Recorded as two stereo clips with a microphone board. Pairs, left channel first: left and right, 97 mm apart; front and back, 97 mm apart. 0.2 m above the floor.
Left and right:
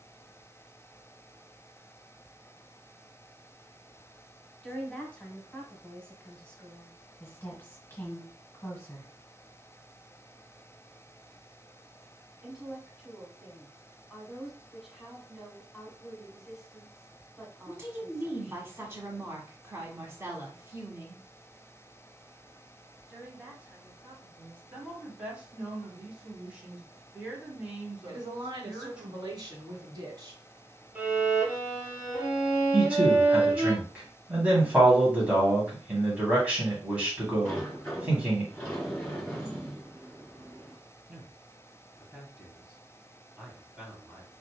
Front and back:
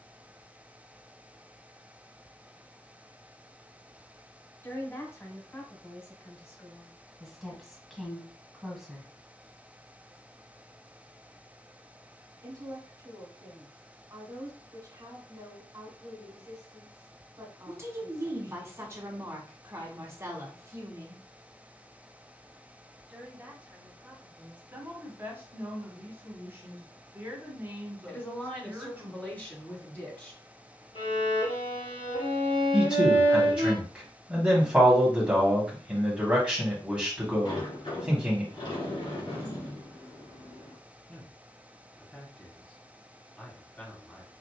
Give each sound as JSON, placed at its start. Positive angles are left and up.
{"t": 4.6, "sound": "a woman speaking", "azimuth_deg": 25, "distance_m": 1.1}
{"t": 7.2, "sound": "a woman speaking", "azimuth_deg": 90, "distance_m": 1.2}
{"t": 12.4, "sound": "a woman speaking", "azimuth_deg": -175, "distance_m": 1.3}
{"t": 17.7, "sound": "a woman speaking", "azimuth_deg": -140, "distance_m": 1.3}
{"t": 23.1, "sound": "a woman speaking", "azimuth_deg": -130, "distance_m": 1.3}
{"t": 24.7, "sound": "a woman speaking", "azimuth_deg": -150, "distance_m": 1.2}
{"t": 28.1, "sound": "a woman speaking", "azimuth_deg": -70, "distance_m": 1.5}
{"t": 30.9, "sound": "a violin", "azimuth_deg": -10, "distance_m": 2.0}
{"t": 32.7, "sound": "a man speaking", "azimuth_deg": -125, "distance_m": 1.2}
{"t": 37.5, "sound": "a sliding door", "azimuth_deg": 10, "distance_m": 2.5}
{"t": 41.1, "sound": "a man speaking", "azimuth_deg": -35, "distance_m": 1.1}